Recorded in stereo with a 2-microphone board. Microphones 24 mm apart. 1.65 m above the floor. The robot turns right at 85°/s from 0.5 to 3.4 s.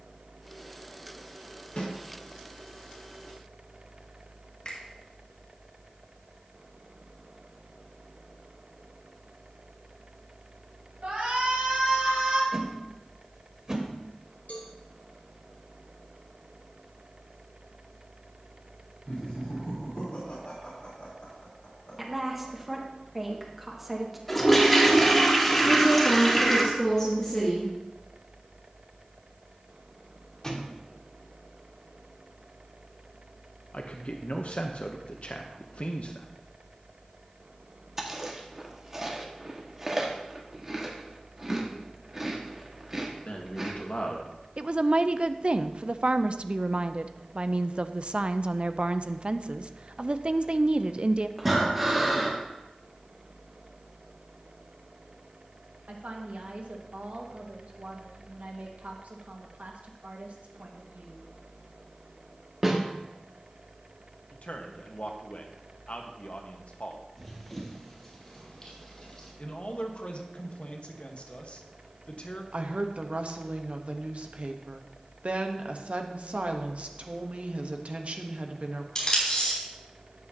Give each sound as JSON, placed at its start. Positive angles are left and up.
{"t": 1.8, "sound": "a snare drum", "side_deg": 40, "distance_m": 2.0}
{"t": 4.7, "sound": "a finger snap", "side_deg": 40, "distance_m": 2.0}
{"t": 11.0, "sound": "a shout", "side_deg": -75, "distance_m": 5.0}
{"t": 12.5, "sound": "a whoosh", "side_deg": -25, "distance_m": 1.5}
{"t": 14.5, "sound": "a cowbell", "side_deg": 85, "distance_m": 2.0}
{"t": 19.1, "sound": "laughter", "side_deg": 55, "distance_m": 3.5}
{"t": 22.0, "sound": "a woman speaking", "side_deg": -10, "distance_m": 1.9}
{"t": 24.3, "sound": "a toilet flushing", "side_deg": 5, "distance_m": 1.5}
{"t": 25.6, "sound": "a woman speaking", "side_deg": 25, "distance_m": 2.5}
{"t": 30.4, "sound": "a thud", "side_deg": 25, "distance_m": 1.6}
{"t": 33.7, "sound": "a man speaking", "side_deg": 60, "distance_m": 0.8}
{"t": 38.0, "sound": "chewing", "side_deg": -15, "distance_m": 1.3}
{"t": 43.2, "sound": "a man speaking", "side_deg": 65, "distance_m": 1.7}
{"t": 44.6, "sound": "a woman speaking", "side_deg": -45, "distance_m": 0.5}
{"t": 51.4, "sound": "breathing", "side_deg": -10, "distance_m": 2.0}
{"t": 55.9, "sound": "a woman speaking", "side_deg": -80, "distance_m": 1.6}
{"t": 62.6, "sound": "a snare drum", "side_deg": -15, "distance_m": 1.6}
{"t": 64.3, "sound": "a man speaking", "side_deg": 60, "distance_m": 1.3}
{"t": 67.2, "sound": "running footsteps", "side_deg": 0, "distance_m": 2.5}
{"t": 69.4, "sound": "a man speaking", "side_deg": 55, "distance_m": 1.2}
{"t": 72.5, "sound": "a woman speaking", "side_deg": -60, "distance_m": 1.0}
{"t": 79.0, "sound": "tape being pulled", "side_deg": 30, "distance_m": 3.0}